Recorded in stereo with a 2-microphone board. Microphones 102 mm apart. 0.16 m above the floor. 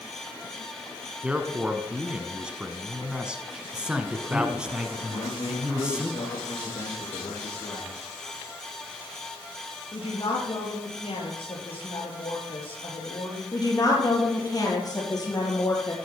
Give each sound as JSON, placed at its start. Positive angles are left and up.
{"t": 1.2, "sound": "a man speaking", "side_deg": -10, "distance_m": 1.0}
{"t": 3.7, "sound": "a man speaking", "side_deg": -10, "distance_m": 1.3}
{"t": 5.1, "sound": "a man speaking", "side_deg": 65, "distance_m": 3.5}
{"t": 9.9, "sound": "a woman speaking", "side_deg": 65, "distance_m": 4.0}
{"t": 13.5, "sound": "a woman speaking", "side_deg": 40, "distance_m": 4.0}